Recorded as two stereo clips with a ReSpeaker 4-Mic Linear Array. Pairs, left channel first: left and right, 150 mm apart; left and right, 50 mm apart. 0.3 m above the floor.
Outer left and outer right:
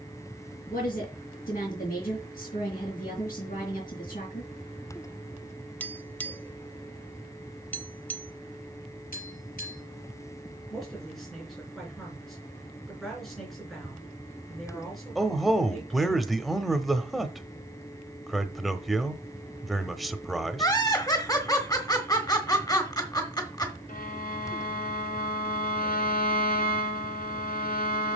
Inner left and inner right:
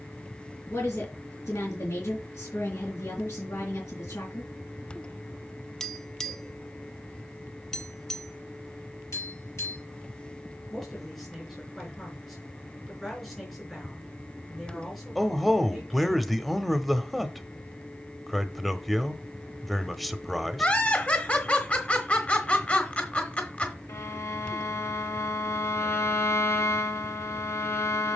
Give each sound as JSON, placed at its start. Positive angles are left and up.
{"t": 0.7, "sound": "a woman speaking", "side_deg": 65, "distance_m": 3.5}
{"t": 5.8, "sound": "tapping", "side_deg": 10, "distance_m": 0.5}
{"t": 9.1, "sound": "tapping", "side_deg": 65, "distance_m": 3.5}
{"t": 10.7, "sound": "a man speaking", "side_deg": 0, "distance_m": 4.0}
{"t": 15.2, "sound": "a man speaking", "side_deg": 0, "distance_m": 1.0}
{"t": 20.6, "sound": "laughter", "side_deg": 25, "distance_m": 1.2}
{"t": 23.9, "sound": "a violin", "side_deg": 75, "distance_m": 1.8}